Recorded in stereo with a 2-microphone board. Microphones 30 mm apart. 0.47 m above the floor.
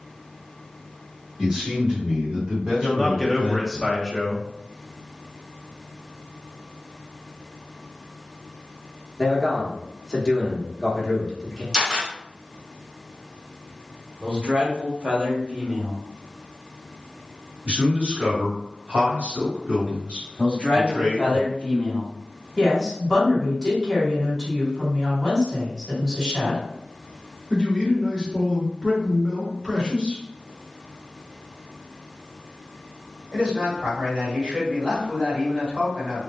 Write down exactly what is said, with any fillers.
It seemed to me that the best You'll not get over it, Sideshow. They are gone, said Duin, Gokadrut to the king. Those dreadful feathered female. We soon discover high silk buildings. Those dreadful feathered female. Yes, Bunnerby did carry a note to you from me on Wednesday, said Missus Shadd. Would you eat a nice bowl of bread and milk, precious? It is not proper that he should be left without even a token of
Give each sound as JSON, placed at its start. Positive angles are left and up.
{"t": 1.4, "sound": "a man speaking", "side_deg": -30, "distance_m": 1.6}
{"t": 2.8, "sound": "a man speaking", "side_deg": 5, "distance_m": 0.8}
{"t": 9.2, "sound": "a man speaking", "side_deg": 15, "distance_m": 0.9}
{"t": 11.7, "sound": "a camera shutter", "side_deg": 10, "distance_m": 1.4}
{"t": 14.2, "sound": "a man speaking", "side_deg": -35, "distance_m": 0.9}
{"t": 17.6, "sound": "a man speaking", "side_deg": -35, "distance_m": 2.0}
{"t": 20.4, "sound": "a man speaking", "side_deg": 35, "distance_m": 1.0}
{"t": 22.6, "sound": "a woman speaking", "side_deg": 0, "distance_m": 1.8}
{"t": 27.5, "sound": "a man speaking", "side_deg": 0, "distance_m": 1.5}
{"t": 33.3, "sound": "a man speaking", "side_deg": -20, "distance_m": 1.9}